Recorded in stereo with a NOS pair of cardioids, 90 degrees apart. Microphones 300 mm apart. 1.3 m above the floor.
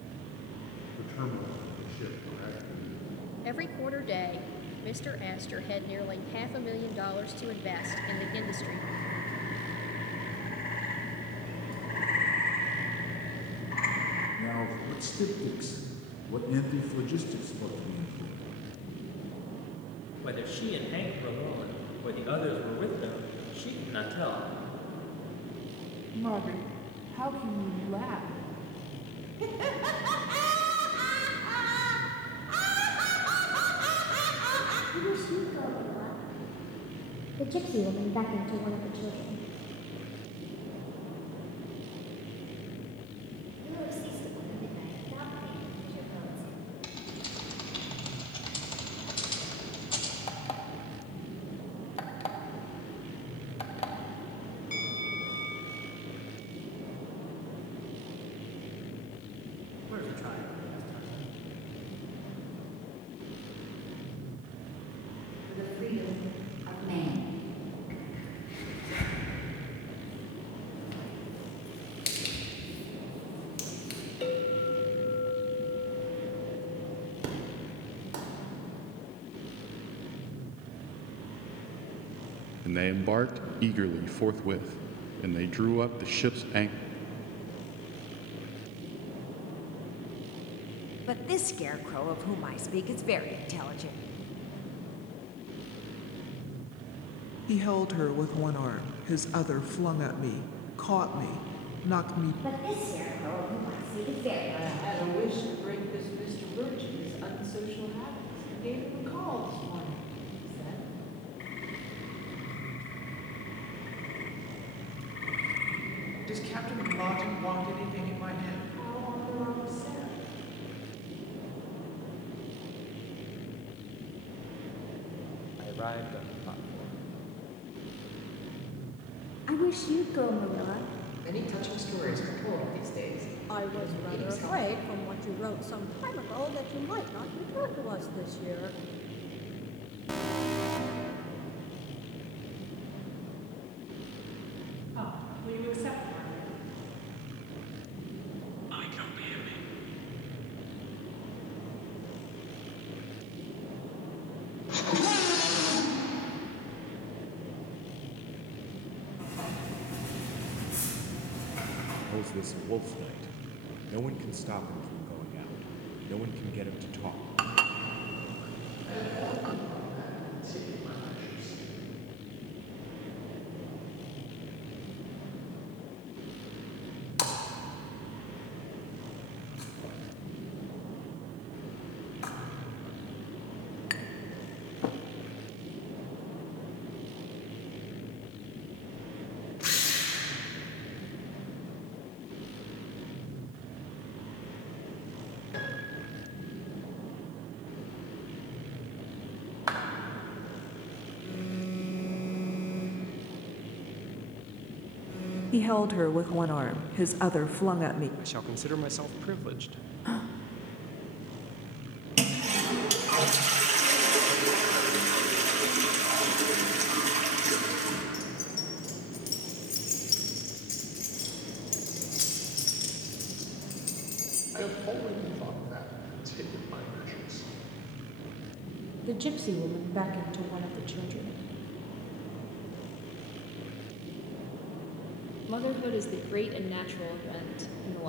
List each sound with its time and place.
1.0 s a man speaking: 55° left, 1.1 m
3.4 s a woman speaking: 40° left, 0.5 m
7.8 s a bird: 35° left, 1.8 m
14.4 s a man speaking: 55° left, 1.1 m
20.2 s a man speaking: 50° left, 1.5 m
26.1 s a woman speaking: 5° right, 1.7 m
29.4 s laughter: 65° right, 1.3 m
34.9 s a woman speaking: 30° left, 2.5 m
37.4 s a woman speaking: 15° left, 1.1 m
43.6 s a woman speaking: 25° right, 4 m
46.8 s typing on a keyboard: 20° left, 1.8 m
50.3 s an alarm clock: 20° left, 1.1 m
54.7 s a bell: 30° left, 1.2 m
59.9 s a man speaking: 65° right, 1.4 m
65.5 s a woman speaking: 65° right, 5.5 m
67.9 s a crack: 35° left, 3 m
74.2 s a clink: 25° left, 1.5 m
77.2 s an explosion: 60° right, 2.5 m
82.7 s a man speaking: 35° right, 0.5 m
91.1 s a woman speaking: 65° left, 0.7 m
97.5 s a woman speaking: 50° left, 0.7 m
102.4 s a woman speaking: 10° right, 3 m
104.5 s a woman speaking: 5° left, 5.5 m
111.4 s a bird: 45° left, 0.9 m
116.3 s a woman speaking: straight ahead, 3.5 m
118.7 s a woman speaking: straight ahead, 3.5 m
125.6 s a man speaking: 15° left, 0.9 m
129.5 s a woman speaking: 35° left, 1.2 m
131.2 s a man speaking: 35° left, 3.5 m
133.5 s a woman speaking: 10° left, 1.0 m
140.1 s an alarm: straight ahead, 1.2 m
144.9 s a woman speaking: 50° right, 3.5 m
148.7 s whispering: 60° right, 1.5 m
154.7 s a scream: 70° left, 1.3 m
159.2 s writing: 10° left, 5 m
162.1 s a man speaking: 30° right, 0.6 m
167.4 s dishes clattering: 60° right, 0.7 m
168.9 s a man speaking: 10° right, 5.5 m
177.2 s a splash: 35° left, 1.7 m
183.9 s tapping: 60° left, 0.6 m
189.6 s a drill: 70° left, 1.6 m
195.5 s a piano: 40° left, 1.8 m
199.7 s a clap: 10° right, 1.5 m
201.2 s a phone buzzing: 5° left, 4 m
205.5 s a woman speaking: 5° left, 0.6 m
208.2 s a man speaking: 65° right, 0.5 m
210.1 s a gasp: 10° left, 0.6 m
212.2 s a toilet flushing: 25° right, 1.1 m
218.1 s keys jangling: 45° left, 1.8 m
224.5 s a man speaking: 10° right, 3 m
229.1 s a woman speaking: 20° right, 1.4 m
235.5 s a woman speaking: 20° left, 1.1 m